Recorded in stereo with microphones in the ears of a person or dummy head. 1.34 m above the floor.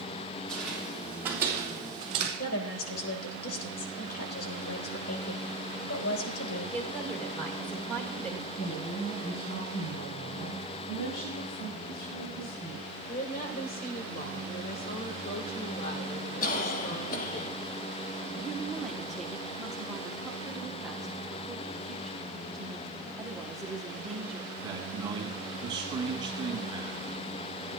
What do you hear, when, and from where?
0.5 s footsteps: 5° left (ahead or behind), 3.5 m; by 2.3 s 35° right (ahead or behind), 3.5 m
2.4 s a woman speaking: 80° left, 1.6 m
6.7 s a woman speaking: 5° left (ahead or behind), 2.5 m
8.6 s a woman speaking: 50° left (ahead or behind), 3.5 m
13.1 s a woman speaking: 45° left (ahead or behind), 1.4 m
16.4 s a cough: 50° left (ahead or behind), 1.0 m
18.4 s a woman speaking: centre (ahead or behind), 0.9 m
24.6 s a man speaking: 20° right (ahead or behind), 2.5 m